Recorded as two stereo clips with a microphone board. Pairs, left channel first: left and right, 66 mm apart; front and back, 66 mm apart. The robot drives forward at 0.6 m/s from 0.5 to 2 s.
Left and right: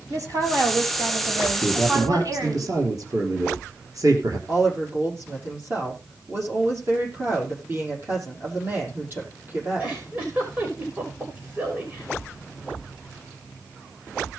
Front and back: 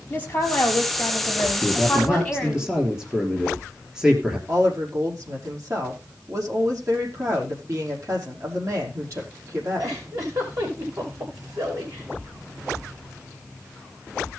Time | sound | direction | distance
0.1 | a woman speaking | 65° right | 4 m
1.6 | a man speaking | 95° right | 3 m
4.5 | a woman speaking | 140° right | 5 m
9.8 | a giggle | 150° right | 6 m